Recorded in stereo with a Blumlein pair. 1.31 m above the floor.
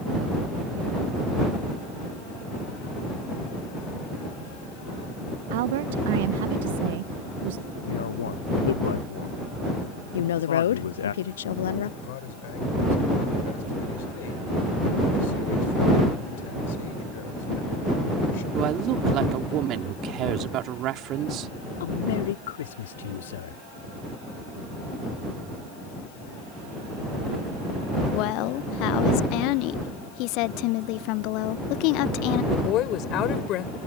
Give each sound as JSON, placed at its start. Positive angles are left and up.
{"t": 5.5, "sound": "a woman speaking", "azimuth_deg": -55}
{"t": 7.9, "sound": "a man speaking", "azimuth_deg": 65}
{"t": 10.1, "sound": "a woman speaking", "azimuth_deg": 60}
{"t": 12.0, "sound": "a man speaking", "azimuth_deg": 50}
{"t": 18.5, "sound": "a woman speaking", "azimuth_deg": -35}
{"t": 21.8, "sound": "a man speaking", "azimuth_deg": 60}
{"t": 28.1, "sound": "a woman speaking", "azimuth_deg": 40}
{"t": 32.5, "sound": "a woman speaking", "azimuth_deg": 35}